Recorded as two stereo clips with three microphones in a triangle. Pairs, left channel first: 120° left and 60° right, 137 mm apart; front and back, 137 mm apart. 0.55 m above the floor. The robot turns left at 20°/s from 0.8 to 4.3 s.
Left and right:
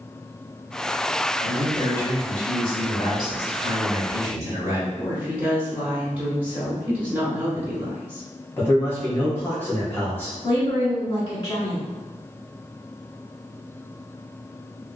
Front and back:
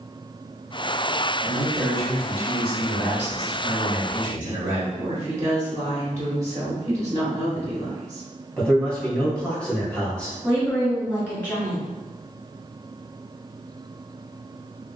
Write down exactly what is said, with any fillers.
Research confused the arrests when Washington arrived, or if he does lie and do himself, he does not know that he lies. But there must be no clocks in that palace. Laboring like a giant.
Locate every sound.
1.4 s a man speaking: 65° left, 2.0 m; by 4.9 s 5° left, 2.0 m
5.0 s a woman speaking: 130° right, 1.2 m
8.6 s a man speaking: 70° left, 1.4 m
10.4 s a woman speaking: 70° left, 1.6 m